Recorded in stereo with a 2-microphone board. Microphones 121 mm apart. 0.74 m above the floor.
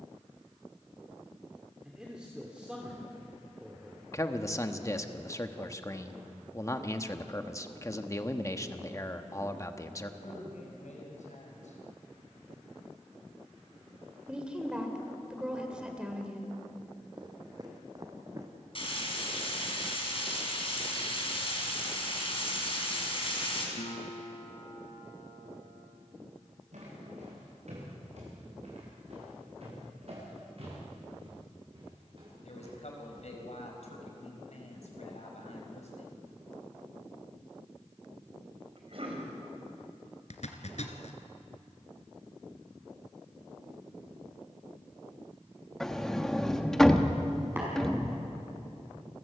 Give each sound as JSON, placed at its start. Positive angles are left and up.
{"t": 1.9, "sound": "a man speaking", "side_deg": -5, "distance_m": 2.5}
{"t": 4.1, "sound": "a man speaking", "side_deg": 25, "distance_m": 1.2}
{"t": 10.2, "sound": "a man speaking", "side_deg": 80, "distance_m": 4.5}
{"t": 14.3, "sound": "a woman speaking", "side_deg": -5, "distance_m": 2.0}
{"t": 17.2, "sound": "footsteps", "side_deg": -40, "distance_m": 1.7}
{"t": 18.8, "sound": "frying", "side_deg": 50, "distance_m": 4.0}
{"t": 23.8, "sound": "a guitar", "side_deg": 70, "distance_m": 3.5}
{"t": 26.7, "sound": "footsteps", "side_deg": -70, "distance_m": 8.0}
{"t": 32.4, "sound": "a man speaking", "side_deg": 65, "distance_m": 4.5}
{"t": 38.8, "sound": "a cough", "side_deg": -50, "distance_m": 5.0}
{"t": 40.3, "sound": "a zipper", "side_deg": 70, "distance_m": 1.7}
{"t": 45.8, "sound": "a sliding door", "side_deg": 5, "distance_m": 1.0}
{"t": 47.6, "sound": "tapping", "side_deg": -15, "distance_m": 6.0}